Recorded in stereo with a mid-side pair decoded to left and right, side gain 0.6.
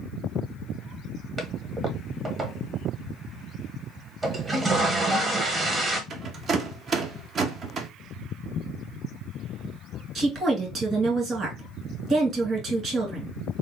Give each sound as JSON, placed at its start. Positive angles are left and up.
{"t": 1.4, "sound": "a toilet flushing", "azimuth_deg": -25, "distance_m": 1.1}
{"t": 6.1, "sound": "a rattle", "azimuth_deg": -45, "distance_m": 0.8}
{"t": 10.2, "sound": "a woman speaking", "azimuth_deg": -35, "distance_m": 2.5}